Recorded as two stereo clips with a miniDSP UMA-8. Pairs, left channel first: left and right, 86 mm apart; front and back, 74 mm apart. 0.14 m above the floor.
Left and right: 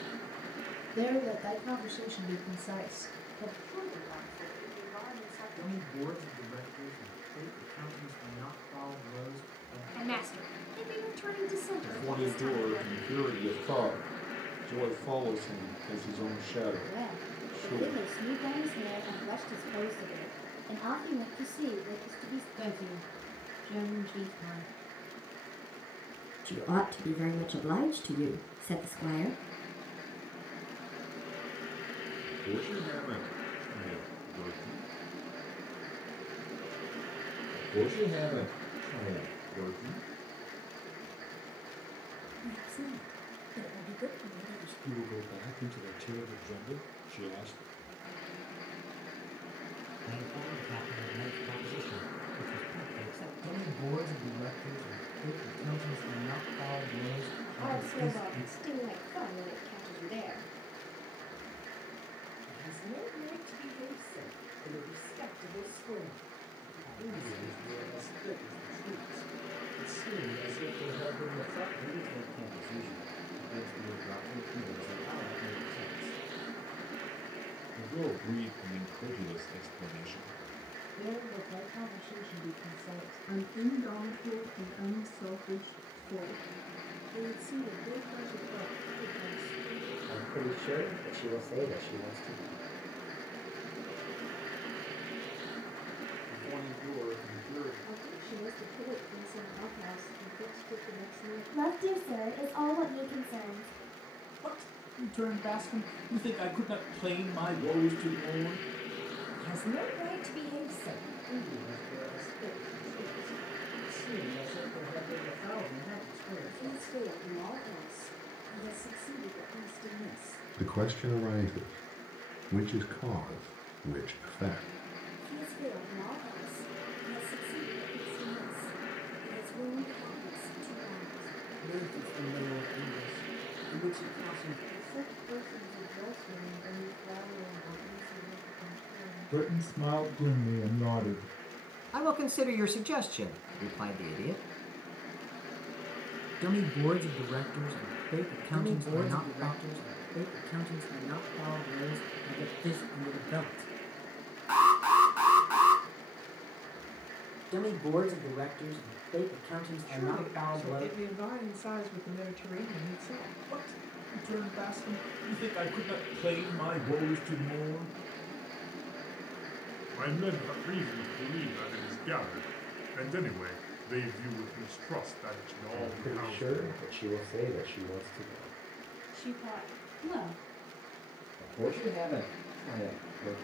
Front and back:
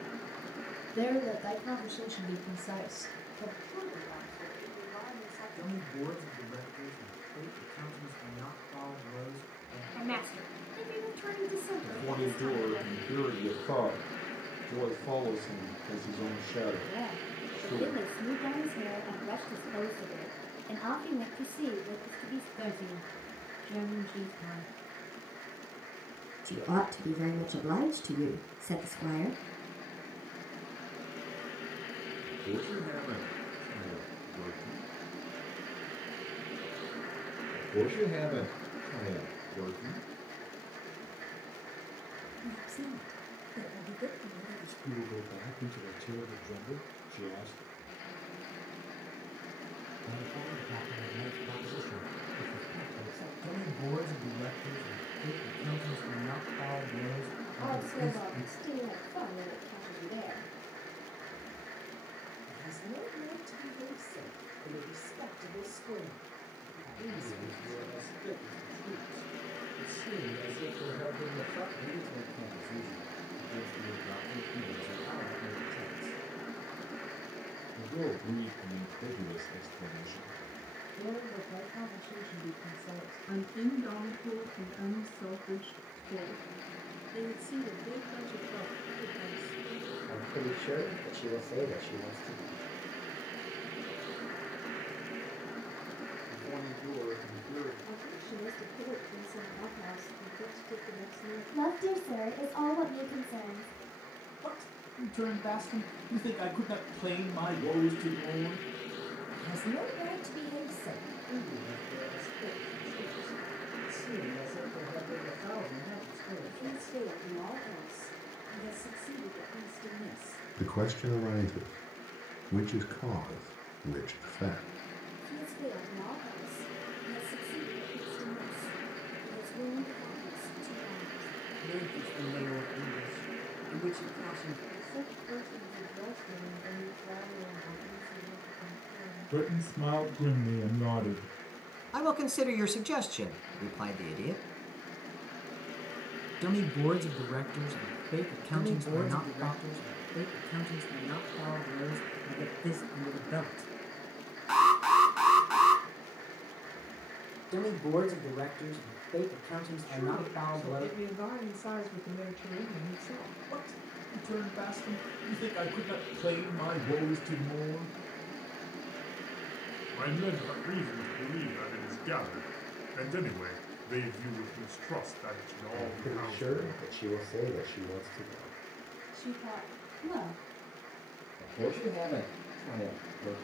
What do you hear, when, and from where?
0.9 s a woman speaking: 55° right, 2.5 m; by 3.5 s 20° right, 4 m
3.6 s a woman speaking: 30° left, 5 m
5.6 s a man speaking: 20° left, 1.9 m
9.9 s a woman speaking: 165° left, 1.6 m
11.8 s a man speaking: 5° right, 4 m
16.9 s a woman speaking: 65° right, 2.5 m
22.6 s a woman speaking: 35° right, 1.5 m
26.4 s a woman speaking: 150° left, 1.9 m
32.3 s a man speaking: 160° left, 1.4 m
37.5 s a man speaking: 65° right, 3 m
42.4 s a woman speaking: 155° right, 2.5 m
44.8 s a man speaking: straight ahead, 3.5 m
50.1 s a man speaking: 175° left, 2.5 m
53.4 s a man speaking: 60° right, 3.5 m
57.4 s a woman speaking: 10° left, 3.5 m
62.5 s a woman speaking: 160° right, 3 m
66.8 s a man speaking: 50° left, 2 m
71.7 s a man speaking: 10° right, 2.5 m
77.8 s a man speaking: 10° left, 3 m
81.0 s a woman speaking: 20° right, 3.5 m
83.3 s a woman speaking: 65° left, 2 m
87.1 s a woman speaking: 80° right, 1.9 m
90.1 s a man speaking: 40° right, 3 m
96.3 s a man speaking: 25° right, 3.5 m
97.9 s a woman speaking: 35° right, 3 m
101.5 s a woman speaking: 20° right, 5 m
104.4 s a man speaking: 5° right, 5 m
109.3 s a woman speaking: 10° left, 2 m
111.1 s a man speaking: 165° left, 1.8 m
116.5 s a woman speaking: 40° left, 1.8 m
120.6 s a man speaking: 25° right, 1.8 m
125.2 s a woman speaking: 25° right, 3.5 m
131.6 s a man speaking: 105° right, 2.5 m
134.7 s a woman speaking: 105° right, 3 m
139.3 s a man speaking: 45° left, 3 m
141.9 s a man speaking: 110° right, 1.0 m
146.4 s a man speaking: 90° right, 1.0 m
148.5 s a man speaking: 35° right, 1.8 m
154.5 s an alarm: 110° right, 1.9 m
157.5 s a man speaking: 15° right, 4.5 m
159.9 s a woman speaking: 5° left, 2.5 m
163.5 s a man speaking: 20° right, 4.5 m
169.9 s a man speaking: 15° right, 1.8 m
175.7 s a man speaking: 25° right, 2.5 m
179.1 s a woman speaking: 175° right, 3 m
181.4 s a man speaking: 10° left, 3 m